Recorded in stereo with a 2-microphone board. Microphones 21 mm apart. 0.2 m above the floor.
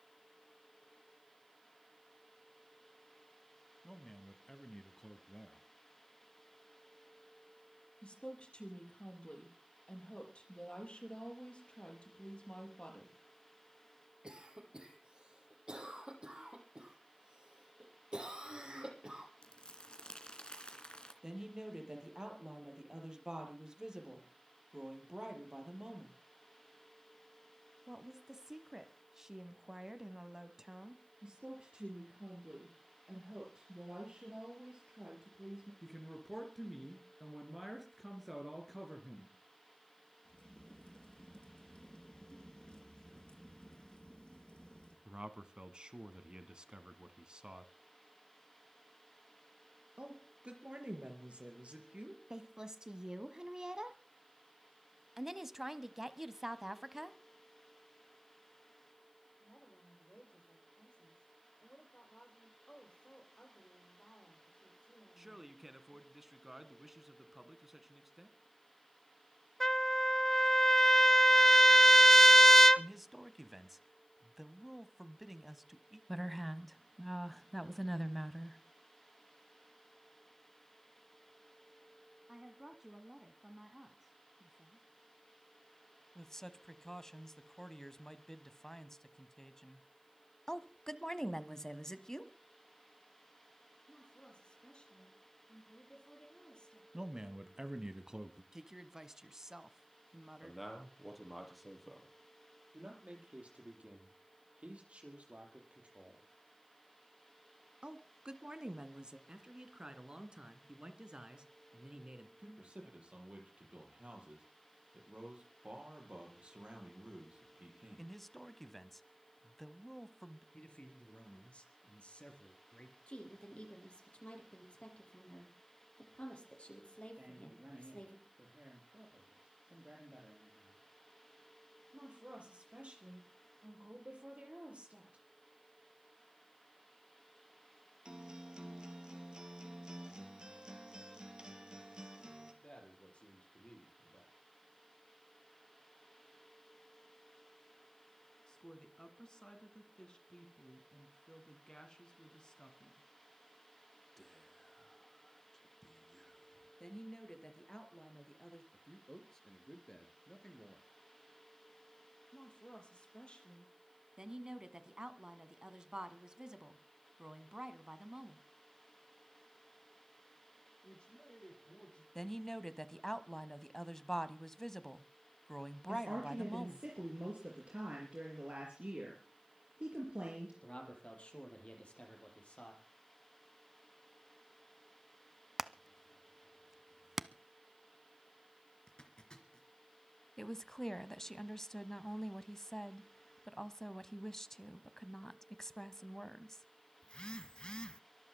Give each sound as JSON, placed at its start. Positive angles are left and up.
{"t": 3.8, "sound": "a man speaking", "side_deg": 20, "distance_m": 1.4}
{"t": 8.0, "sound": "a woman speaking", "side_deg": 60, "distance_m": 5.5}
{"t": 14.2, "sound": "a cough", "side_deg": -45, "distance_m": 7.5}
{"t": 19.4, "sound": "crumpling", "side_deg": 50, "distance_m": 2.5}
{"t": 21.2, "sound": "a woman speaking", "side_deg": -35, "distance_m": 5.0}
{"t": 27.9, "sound": "a woman speaking", "side_deg": -25, "distance_m": 1.3}
{"t": 31.2, "sound": "a woman speaking", "side_deg": -45, "distance_m": 4.5}
{"t": 35.8, "sound": "a man speaking", "side_deg": -5, "distance_m": 2.5}
{"t": 40.2, "sound": "a crack", "side_deg": 50, "distance_m": 4.0}
{"t": 45.0, "sound": "a man speaking", "side_deg": -50, "distance_m": 1.7}
{"t": 50.0, "sound": "a woman speaking", "side_deg": -70, "distance_m": 4.5}
{"t": 52.3, "sound": "a woman speaking", "side_deg": -35, "distance_m": 1.1}
{"t": 55.2, "sound": "a woman speaking", "side_deg": -20, "distance_m": 1.1}
{"t": 59.4, "sound": "a woman speaking", "side_deg": 60, "distance_m": 8.5}
{"t": 65.2, "sound": "a man speaking", "side_deg": -15, "distance_m": 1.8}
{"t": 69.6, "sound": "a trumpet", "side_deg": 15, "distance_m": 0.7}
{"t": 72.8, "sound": "a man speaking", "side_deg": -10, "distance_m": 1.3}
{"t": 76.1, "sound": "a woman speaking", "side_deg": 0, "distance_m": 1.3}
{"t": 82.3, "sound": "a woman speaking", "side_deg": -15, "distance_m": 1.5}
{"t": 86.2, "sound": "a man speaking", "side_deg": 20, "distance_m": 1.0}
{"t": 90.5, "sound": "a woman speaking", "side_deg": 25, "distance_m": 1.1}
{"t": 93.9, "sound": "a woman speaking", "side_deg": 45, "distance_m": 6.0}
{"t": 96.9, "sound": "a man speaking", "side_deg": -35, "distance_m": 1.1}
{"t": 98.5, "sound": "a woman speaking", "side_deg": -25, "distance_m": 1.2}
{"t": 100.4, "sound": "a man speaking", "side_deg": -5, "distance_m": 4.5}
{"t": 102.7, "sound": "a man speaking", "side_deg": -75, "distance_m": 6.5}
{"t": 107.8, "sound": "a woman speaking", "side_deg": -45, "distance_m": 1.7}
{"t": 109.3, "sound": "a man speaking", "side_deg": -50, "distance_m": 2.5}
{"t": 112.4, "sound": "a man speaking", "side_deg": -65, "distance_m": 6.5}
{"t": 118.0, "sound": "a man speaking", "side_deg": 5, "distance_m": 1.0}
{"t": 120.5, "sound": "a man speaking", "side_deg": 70, "distance_m": 4.5}
{"t": 123.1, "sound": "a woman speaking", "side_deg": 75, "distance_m": 6.5}
{"t": 127.2, "sound": "a man speaking", "side_deg": -75, "distance_m": 5.5}
{"t": 131.9, "sound": "a woman speaking", "side_deg": -65, "distance_m": 5.5}
{"t": 138.1, "sound": "a guitar", "side_deg": -40, "distance_m": 3.5}
{"t": 142.6, "sound": "a man speaking", "side_deg": 70, "distance_m": 6.0}
{"t": 148.5, "sound": "a woman speaking", "side_deg": 40, "distance_m": 2.5}
{"t": 154.2, "sound": "whispering", "side_deg": 10, "distance_m": 2.5}
{"t": 156.8, "sound": "a woman speaking", "side_deg": 30, "distance_m": 3.0}
{"t": 158.7, "sound": "a man speaking", "side_deg": 25, "distance_m": 3.5}
{"t": 162.3, "sound": "a woman speaking", "side_deg": 60, "distance_m": 4.5}
{"t": 164.2, "sound": "a woman speaking", "side_deg": -40, "distance_m": 1.8}
{"t": 170.8, "sound": "a man speaking", "side_deg": 80, "distance_m": 8.0}
{"t": 172.2, "sound": "a woman speaking", "side_deg": 15, "distance_m": 1.0}
{"t": 175.9, "sound": "a woman speaking", "side_deg": -70, "distance_m": 4.0}
{"t": 180.6, "sound": "a man speaking", "side_deg": 70, "distance_m": 5.0}
{"t": 185.6, "sound": "hammering", "side_deg": -20, "distance_m": 0.7}
{"t": 188.9, "sound": "a zipper", "side_deg": 40, "distance_m": 3.0}
{"t": 190.4, "sound": "a woman speaking", "side_deg": 20, "distance_m": 1.0}
{"t": 197.0, "sound": "a phone buzzing", "side_deg": 45, "distance_m": 0.7}